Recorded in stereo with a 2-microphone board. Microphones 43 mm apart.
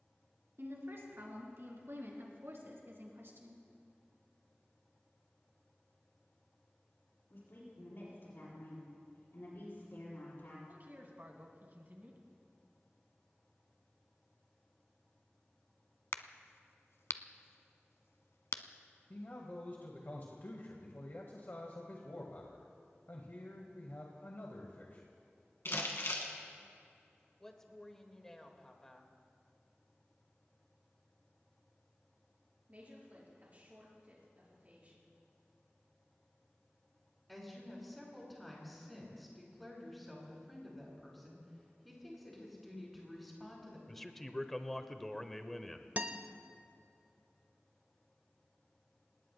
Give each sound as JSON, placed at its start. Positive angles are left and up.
{"t": 0.6, "sound": "a woman speaking", "side_deg": -75, "distance_m": 4.5}
{"t": 7.3, "sound": "a woman speaking", "side_deg": 50, "distance_m": 7.5}
{"t": 10.7, "sound": "a man speaking", "side_deg": -50, "distance_m": 2.5}
{"t": 16.1, "sound": "a crack", "side_deg": 85, "distance_m": 0.6}
{"t": 19.1, "sound": "a man speaking", "side_deg": 50, "distance_m": 1.7}
{"t": 25.6, "sound": "crumpling", "side_deg": 65, "distance_m": 2.5}
{"t": 27.4, "sound": "a woman speaking", "side_deg": 15, "distance_m": 1.6}
{"t": 32.7, "sound": "a woman speaking", "side_deg": -40, "distance_m": 5.0}
{"t": 37.3, "sound": "a woman speaking", "side_deg": 0, "distance_m": 5.0}
{"t": 43.9, "sound": "a man speaking", "side_deg": 5, "distance_m": 0.9}
{"t": 46.0, "sound": "a guitar", "side_deg": -40, "distance_m": 0.8}